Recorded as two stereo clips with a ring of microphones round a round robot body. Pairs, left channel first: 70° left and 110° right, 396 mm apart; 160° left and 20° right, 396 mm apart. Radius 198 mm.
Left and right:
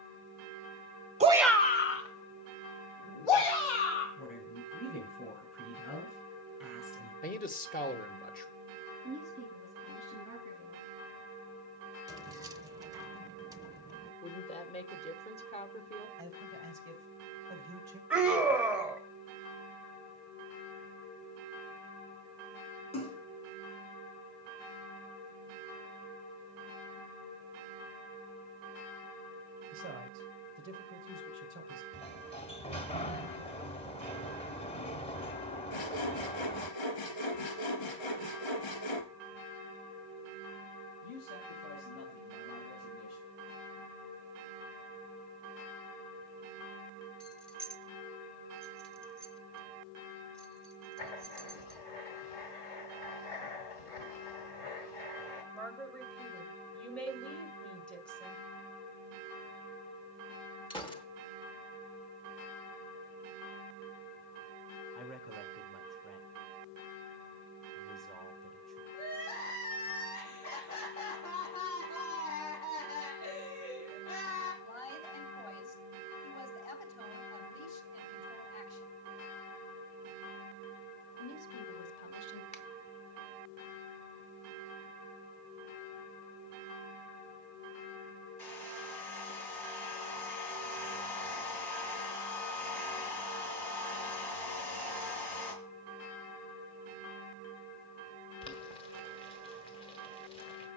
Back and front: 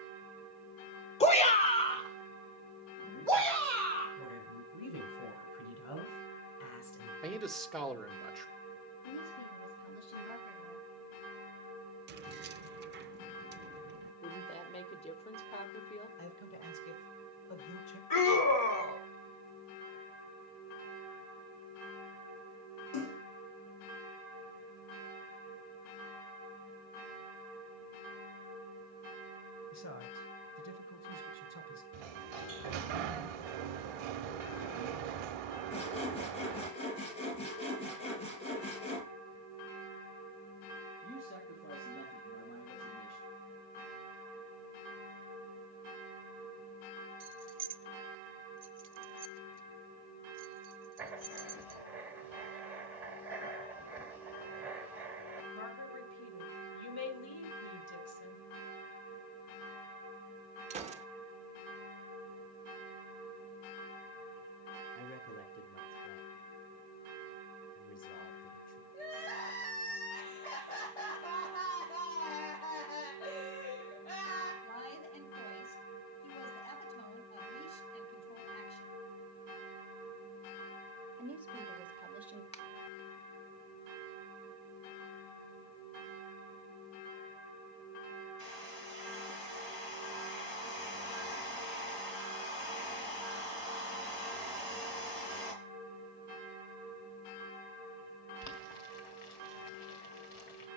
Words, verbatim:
Booyah! Booyah! What are you grieving for, pretty dove? Asked him. I need a scholar in much. The newspaper was published in Harperville. Wouldn't that make a difference, Copperfield? I was going to ask if a U-turn. Besides, the difficulties which your top is. You sacrifice nothing by my resignation. Margaret repeated, "You may leave me, Dixon." I recollected my threat and resolved that it should. Lithe and poised, he was the epitome of leash and control action. The newspaper was published in.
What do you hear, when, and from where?
1.2 s a shout: 155° right, 0.9 m; by 4.1 s 70° left, 3 m
4.2 s a woman speaking: 160° left, 4 m
7.2 s a man speaking: 70° left, 0.8 m
9.0 s a woman speaking: 175° left, 5.5 m
12.1 s keys jangling: 45° right, 0.6 m
14.2 s a woman speaking: 110° left, 0.8 m
16.2 s a man speaking: 170° left, 1.7 m
18.1 s a scream: 160° left, 1.8 m
22.9 s a splash: 145° left, 3.5 m
29.7 s a man speaking: 165° right, 1.8 m
31.9 s a sliding door: 10° right, 0.9 m
35.7 s sawing: 80° left, 2.5 m
41.0 s a man speaking: 100° left, 2.5 m
47.2 s keys jangling: 20° right, 0.6 m
51.0 s writing: 65° left, 2 m
55.5 s a woman speaking: 155° left, 2 m
60.7 s a gunshot: 15° left, 0.8 m
65.0 s a man speaking: 155° left, 0.9 m
68.9 s crying: 135° left, 6.5 m
74.6 s a woman speaking: 85° left, 3 m
81.2 s a woman speaking: 65° left, 1.2 m
82.5 s a finger snap: 110° left, 0.8 m
88.4 s a hair dryer: 100° left, 3.5 m
98.4 s boiling: 140° left, 1.9 m